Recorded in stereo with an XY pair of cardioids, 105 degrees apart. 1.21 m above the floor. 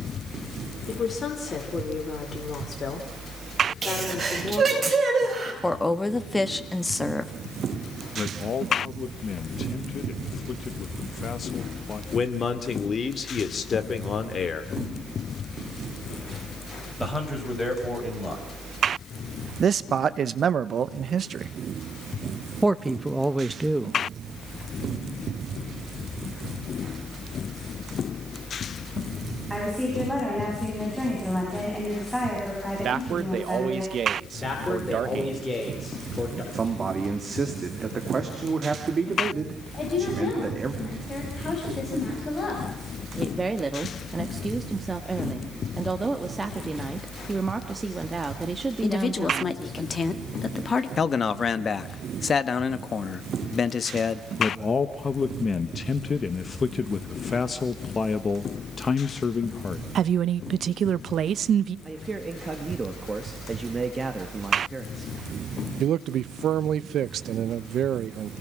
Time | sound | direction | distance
0.9 | a woman speaking | 35° left | 4.5 m
3.8 | a sneeze | 35° right | 8 m
5.6 | a woman speaking | 15° left | 2.0 m
8.2 | a man speaking | 45° left | 1.8 m
12.1 | a man speaking | 40° left | 3 m
17.0 | a man speaking | 10° left | 8 m
19.6 | a man speaking | 50° right | 1.1 m
22.6 | a man speaking | 15° right | 1.1 m
29.5 | a woman speaking | straight ahead | 9.5 m
32.8 | a man speaking | 55° right | 1.4 m
34.4 | a man speaking | 20° left | 5 m
36.5 | a man speaking | 35° right | 3 m
39.7 | a woman speaking | 35° left | 7.5 m
43.2 | a woman speaking | 20° right | 1.7 m
48.8 | a woman speaking | 35° left | 2.5 m
51.0 | a man speaking | 40° left | 1.4 m
54.4 | a man speaking | 35° left | 1.5 m
60.0 | a woman speaking | 55° right | 1.0 m
61.9 | a man speaking | 25° right | 2 m
65.8 | a man speaking | 65° right | 0.8 m